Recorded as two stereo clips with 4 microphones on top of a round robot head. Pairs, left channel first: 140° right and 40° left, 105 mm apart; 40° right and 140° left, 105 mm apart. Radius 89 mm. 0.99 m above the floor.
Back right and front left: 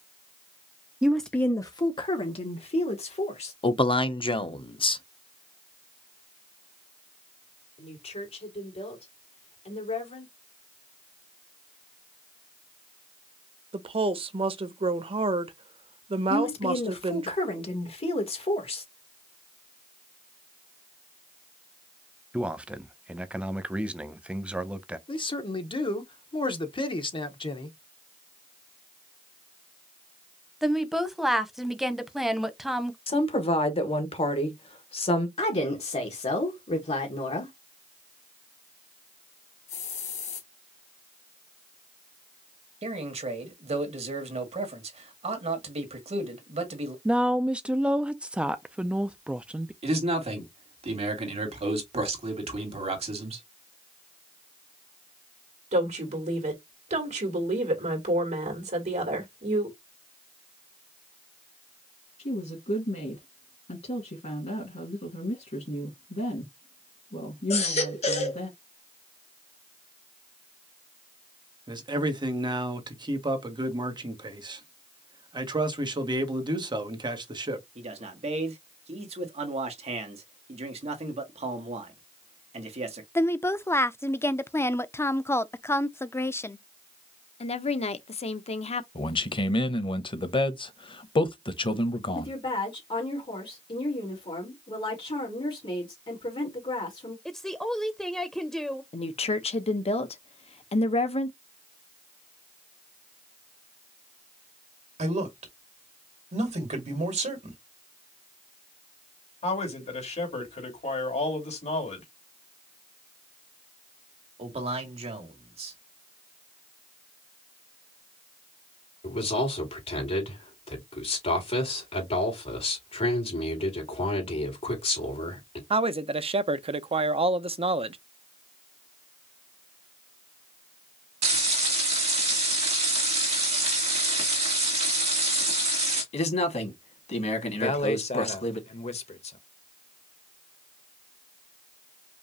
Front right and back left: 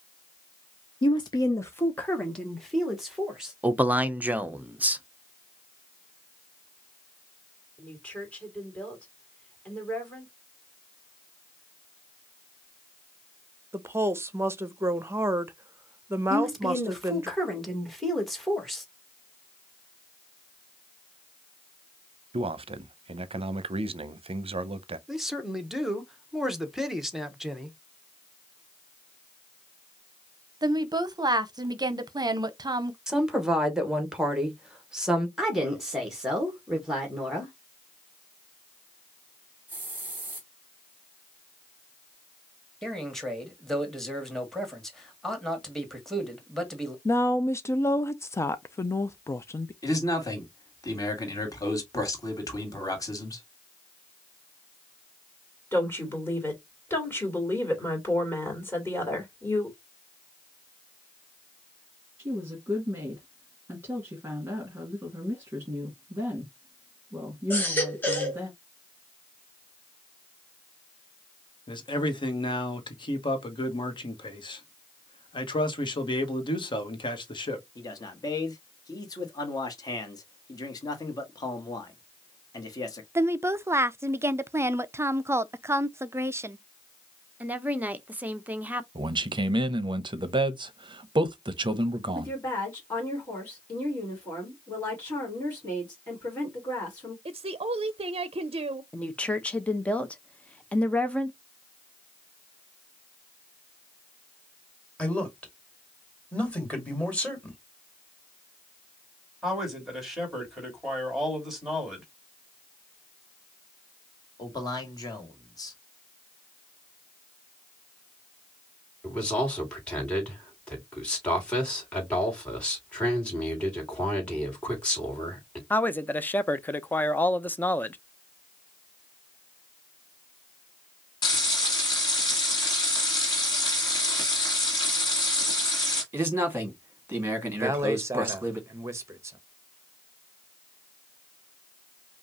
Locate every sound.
1.0 s a woman speaking: 40° right, 0.8 m; by 3.5 s 135° right, 2 m
3.6 s a man speaking: 150° right, 0.8 m
7.8 s a woman speaking: 120° right, 3 m
13.7 s a woman speaking: 75° left, 0.7 m
16.3 s a woman speaking: 130° right, 1.9 m
22.3 s a man speaking: 120° left, 0.7 m
25.1 s a man speaking: 135° right, 1.2 m
30.6 s a woman speaking: 125° left, 0.9 m
33.1 s a woman speaking: 135° right, 1.6 m
35.4 s a woman speaking: 130° right, 1.4 m
39.7 s a hiss: 145° right, 2 m
42.8 s a man speaking: 45° left, 1.8 m
47.0 s a woman speaking: 25° right, 0.5 m
49.8 s a man speaking: 20° left, 2.5 m
55.7 s a woman speaking: 30° left, 1.9 m
62.2 s a woman speaking: 150° right, 2 m
67.5 s a baby crying: 115° right, 1.2 m
71.7 s a man speaking: straight ahead, 1.4 m
77.8 s a man speaking: 15° left, 1.4 m
83.2 s a woman speaking: straight behind, 0.5 m
87.4 s a woman speaking: 145° right, 0.7 m
89.0 s a man speaking: 175° right, 0.8 m
92.1 s a woman speaking: 110° right, 2 m
97.2 s a woman speaking: 135° left, 0.6 m
98.9 s a woman speaking: 120° right, 0.7 m
105.0 s a man speaking: 40° left, 2.0 m
109.4 s a man speaking: 130° right, 3 m
114.4 s a man speaking: 15° left, 2 m
119.0 s a man speaking: 120° right, 2.5 m
125.7 s a man speaking: 30° left, 0.6 m
131.2 s frying: 10° left, 1.8 m
136.1 s a man speaking: 150° right, 2.0 m
137.6 s a man speaking: 155° right, 1.0 m